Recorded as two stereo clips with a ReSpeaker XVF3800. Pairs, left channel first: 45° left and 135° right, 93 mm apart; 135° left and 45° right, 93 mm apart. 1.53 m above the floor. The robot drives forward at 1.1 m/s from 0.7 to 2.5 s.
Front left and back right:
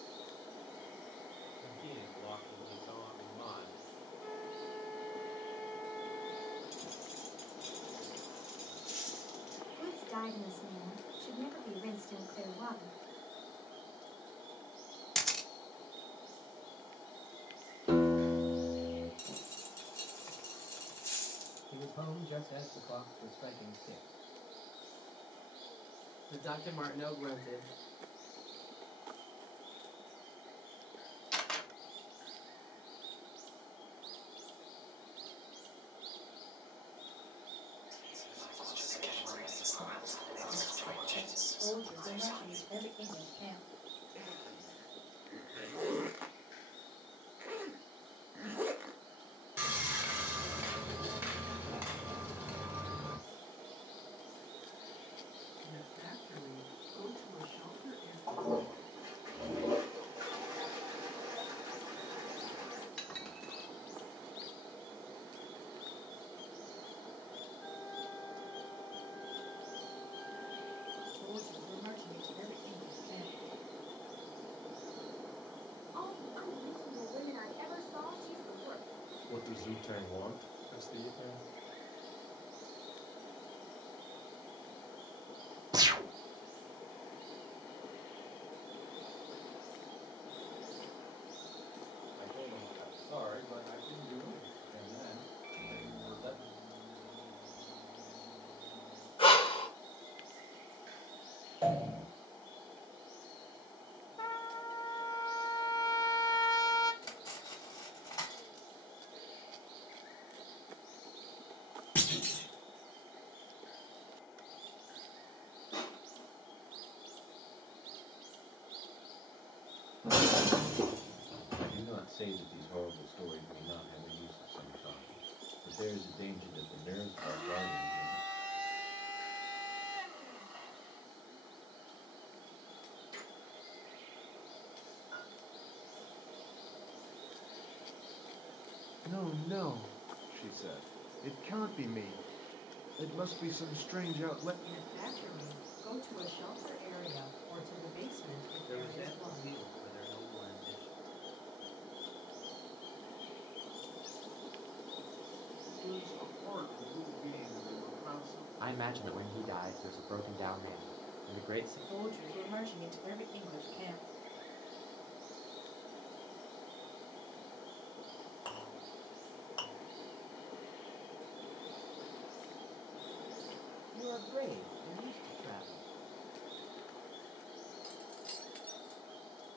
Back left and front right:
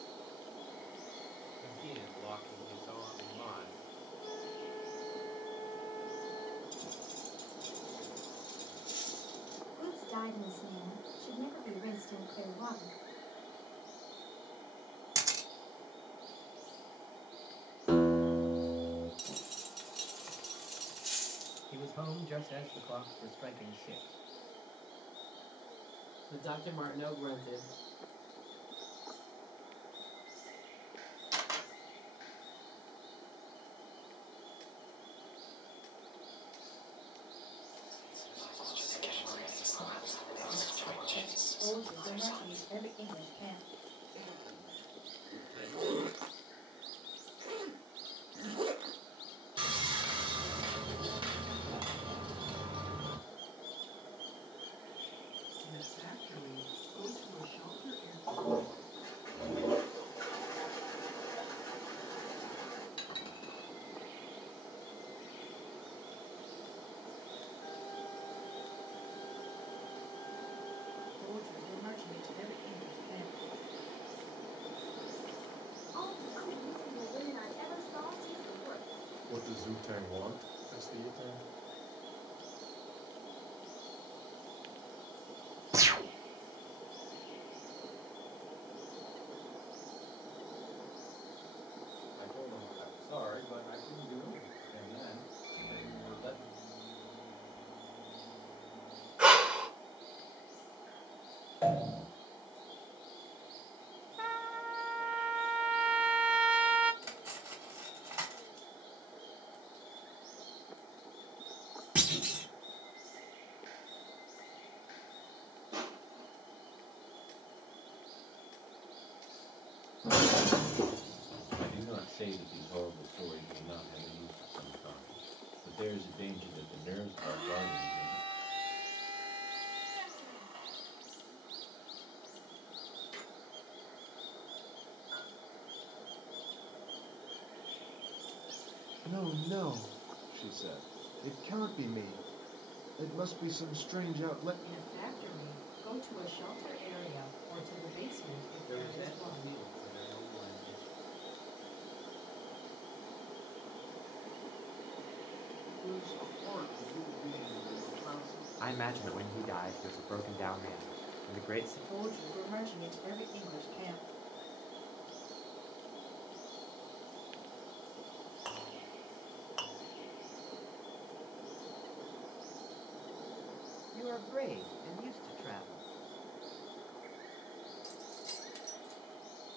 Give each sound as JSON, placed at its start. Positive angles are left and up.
{"t": 1.6, "sound": "a man speaking", "azimuth_deg": 25, "distance_m": 1.4}
{"t": 4.2, "sound": "a flute", "azimuth_deg": 135, "distance_m": 0.6}
{"t": 6.7, "sound": "a dropped coin", "azimuth_deg": 140, "distance_m": 2.5}
{"t": 9.8, "sound": "a woman speaking", "azimuth_deg": 130, "distance_m": 1.7}
{"t": 15.2, "sound": "a camera shutter", "azimuth_deg": -40, "distance_m": 0.6}
{"t": 17.9, "sound": "a guitar", "azimuth_deg": -115, "distance_m": 1.8}
{"t": 19.2, "sound": "a dropped coin", "azimuth_deg": 45, "distance_m": 1.0}
{"t": 21.7, "sound": "a man speaking", "azimuth_deg": 40, "distance_m": 0.8}
{"t": 26.3, "sound": "a man speaking", "azimuth_deg": 110, "distance_m": 1.6}
{"t": 31.3, "sound": "a camera shutter", "azimuth_deg": -35, "distance_m": 0.9}
{"t": 37.9, "sound": "whispering", "azimuth_deg": 165, "distance_m": 0.8}
{"t": 41.6, "sound": "a woman speaking", "azimuth_deg": 180, "distance_m": 2.0}
{"t": 44.1, "sound": "a zipper", "azimuth_deg": -65, "distance_m": 0.5}
{"t": 49.6, "sound": "sawing", "azimuth_deg": -70, "distance_m": 1.0}
{"t": 55.6, "sound": "a woman speaking", "azimuth_deg": 180, "distance_m": 2.5}
{"t": 58.3, "sound": "a toilet flushing", "azimuth_deg": -175, "distance_m": 2.5}
{"t": 63.0, "sound": "dishes clattering", "azimuth_deg": 125, "distance_m": 1.2}
{"t": 67.6, "sound": "a flute", "azimuth_deg": 130, "distance_m": 1.8}
{"t": 71.2, "sound": "a woman speaking", "azimuth_deg": -95, "distance_m": 1.7}
{"t": 75.7, "sound": "a woman speaking", "azimuth_deg": -170, "distance_m": 2.0}
{"t": 79.3, "sound": "a man speaking", "azimuth_deg": 0, "distance_m": 0.9}
{"t": 85.7, "sound": "a gunshot", "azimuth_deg": -95, "distance_m": 0.5}
{"t": 92.2, "sound": "a man speaking", "azimuth_deg": 180, "distance_m": 1.9}
{"t": 95.4, "sound": "a microwave", "azimuth_deg": 130, "distance_m": 1.7}
{"t": 99.2, "sound": "breathing", "azimuth_deg": 35, "distance_m": 0.7}
{"t": 101.6, "sound": "a pop", "azimuth_deg": -160, "distance_m": 2.0}
{"t": 104.2, "sound": "a trumpet", "azimuth_deg": 25, "distance_m": 0.5}
{"t": 107.0, "sound": "cutlery clinking", "azimuth_deg": 5, "distance_m": 1.1}
{"t": 112.0, "sound": "a clunk", "azimuth_deg": 10, "distance_m": 1.0}
{"t": 115.7, "sound": "crushing", "azimuth_deg": 0, "distance_m": 0.7}
{"t": 120.0, "sound": "breaking glass", "azimuth_deg": -175, "distance_m": 2.0}
{"t": 121.6, "sound": "a man speaking", "azimuth_deg": 90, "distance_m": 0.9}
{"t": 127.2, "sound": "a blender", "azimuth_deg": -65, "distance_m": 1.0}
{"t": 133.1, "sound": "a squeak", "azimuth_deg": -140, "distance_m": 2.0}
{"t": 135.1, "sound": "a piano", "azimuth_deg": 180, "distance_m": 2.5}
{"t": 139.1, "sound": "a man speaking", "azimuth_deg": -65, "distance_m": 0.6}
{"t": 144.6, "sound": "a woman speaking", "azimuth_deg": 180, "distance_m": 2.5}
{"t": 148.7, "sound": "a man speaking", "azimuth_deg": 100, "distance_m": 0.7}
{"t": 155.7, "sound": "a man speaking", "azimuth_deg": 180, "distance_m": 2.0}
{"t": 158.6, "sound": "a man speaking", "azimuth_deg": -165, "distance_m": 0.5}
{"t": 161.9, "sound": "a woman speaking", "azimuth_deg": -100, "distance_m": 1.8}
{"t": 168.4, "sound": "a clink", "azimuth_deg": 40, "distance_m": 0.8}
{"t": 173.9, "sound": "a man speaking", "azimuth_deg": -145, "distance_m": 0.6}
{"t": 177.8, "sound": "keys jangling", "azimuth_deg": 110, "distance_m": 0.8}